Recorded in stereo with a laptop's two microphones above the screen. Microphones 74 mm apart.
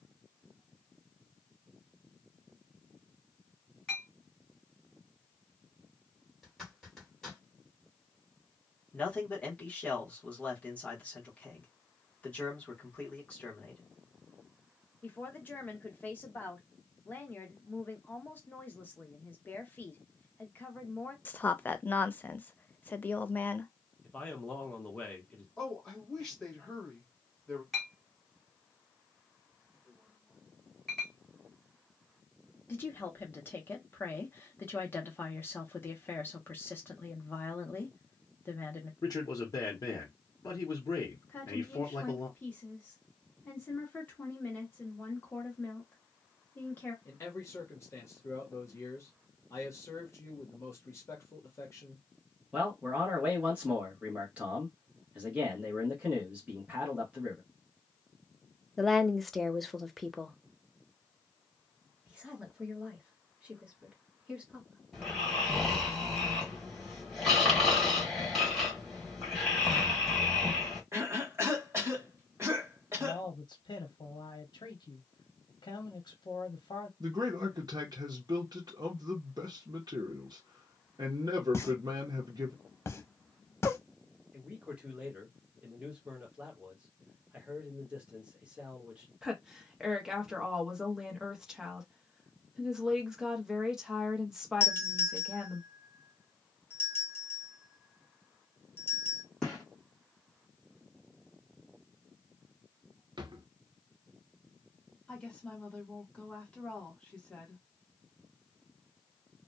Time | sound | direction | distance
3.9 | a clink | 5° left (ahead or behind) | 1.4 m
6.4 | a zipper | 5° left (ahead or behind) | 1.1 m
8.9 | a man speaking | 20° left (ahead or behind) | 1.1 m
15.0 | a woman speaking | 25° left (ahead or behind) | 0.7 m
21.2 | a woman speaking | 25° left (ahead or behind) | 0.5 m
24.0 | a man speaking | 15° left (ahead or behind) | 0.8 m
25.6 | a man speaking | 10° left (ahead or behind) | 1.2 m
27.7 | a clink | centre (ahead or behind) | 1.0 m
32.7 | a woman speaking | 30° left (ahead or behind) | 0.7 m
39.0 | a man speaking | 50° left (ahead or behind) | 0.8 m
41.3 | a woman speaking | 20° left (ahead or behind) | 0.8 m
47.0 | a man speaking | 35° left (ahead or behind) | 0.8 m
52.5 | a man speaking | 20° right (ahead or behind) | 1.0 m
58.8 | a woman speaking | centre (ahead or behind) | 0.6 m
62.1 | a woman speaking | 15° right (ahead or behind) | 1.1 m
64.9 | snoring | 5° left (ahead or behind) | 1.4 m
70.9 | a cough | 35° right (ahead or behind) | 1.0 m
73.0 | a man speaking | 80° left | 1.0 m
77.0 | a man speaking | 60° right (ahead or behind) | 0.7 m
81.5 | a pop | 35° left (ahead or behind) | 0.6 m
84.3 | a man speaking | 15° right (ahead or behind) | 1.0 m
89.2 | a woman speaking | 5° right (ahead or behind) | 0.9 m
94.6 | a doorbell | 30° left (ahead or behind) | 1.0 m
99.4 | a gunshot | 5° left (ahead or behind) | 1.6 m
103.2 | a drawer | 80° right | 0.6 m
105.1 | a woman speaking | 15° left (ahead or behind) | 1.0 m